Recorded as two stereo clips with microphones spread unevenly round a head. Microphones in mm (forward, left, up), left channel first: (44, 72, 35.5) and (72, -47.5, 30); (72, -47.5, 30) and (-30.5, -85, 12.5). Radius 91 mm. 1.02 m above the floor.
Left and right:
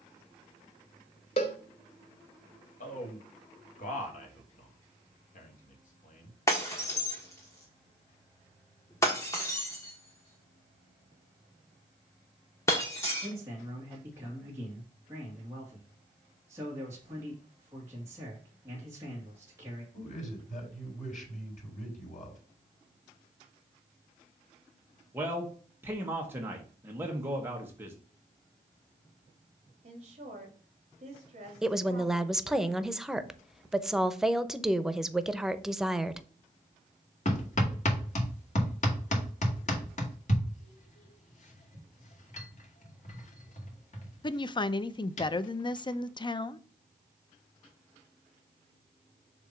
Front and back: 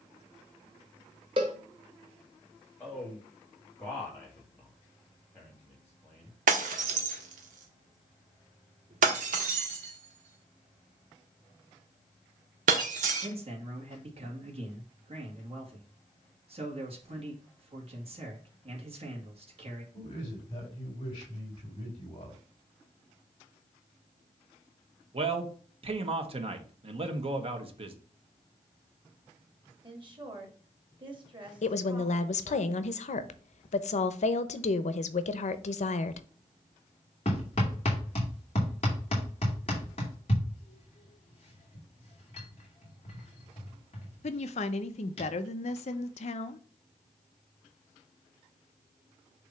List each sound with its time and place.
1.4 s a cowbell: 140° left, 0.9 m
2.8 s a man speaking: 100° left, 2.5 m
6.5 s breaking glass: 175° left, 1.0 m
13.2 s a man speaking: 150° right, 2.0 m
19.9 s a man speaking: 85° left, 3.5 m
25.1 s a man speaking: 150° right, 1.3 m
29.8 s a woman speaking: 120° right, 3 m
31.6 s a woman speaking: 10° left, 0.8 m
37.2 s hammering: 80° left, 2 m
44.2 s a woman speaking: 50° left, 0.5 m